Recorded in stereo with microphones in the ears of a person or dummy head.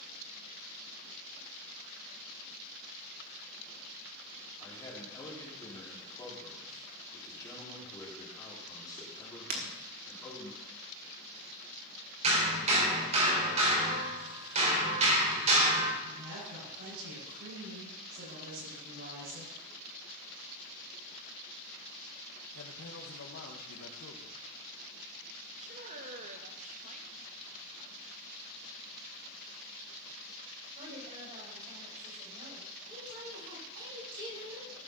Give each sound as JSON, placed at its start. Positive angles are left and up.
{"t": 4.6, "sound": "a man speaking", "side_deg": 20, "distance_m": 3.0}
{"t": 9.5, "sound": "breaking glass", "side_deg": -45, "distance_m": 1.8}
{"t": 12.2, "sound": "hammering", "side_deg": -35, "distance_m": 4.5}
{"t": 16.0, "sound": "a woman speaking", "side_deg": -65, "distance_m": 7.0}
{"t": 22.5, "sound": "a man speaking", "side_deg": 75, "distance_m": 1.5}
{"t": 25.6, "sound": "a woman speaking", "side_deg": -40, "distance_m": 1.6}
{"t": 30.8, "sound": "a woman speaking", "side_deg": -40, "distance_m": 6.0}
{"t": 32.8, "sound": "a woman speaking", "side_deg": -85, "distance_m": 6.0}